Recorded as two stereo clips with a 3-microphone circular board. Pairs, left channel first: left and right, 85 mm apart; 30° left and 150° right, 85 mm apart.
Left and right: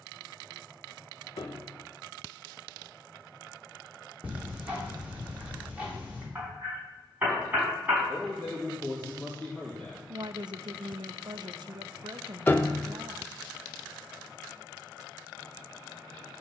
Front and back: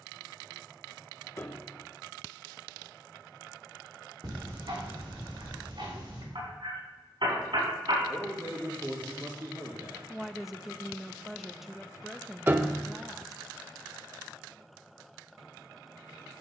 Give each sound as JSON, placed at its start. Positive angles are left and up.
{"t": 1.4, "sound": "a piano", "azimuth_deg": 95, "distance_m": 1.0}
{"t": 4.2, "sound": "ticking", "azimuth_deg": -165, "distance_m": 3.5}
{"t": 6.3, "sound": "hammering", "azimuth_deg": -160, "distance_m": 4.5}
{"t": 8.1, "sound": "a man speaking", "azimuth_deg": 165, "distance_m": 2.5}
{"t": 10.1, "sound": "a woman speaking", "azimuth_deg": -60, "distance_m": 0.6}
{"t": 12.5, "sound": "a piano", "azimuth_deg": 155, "distance_m": 0.6}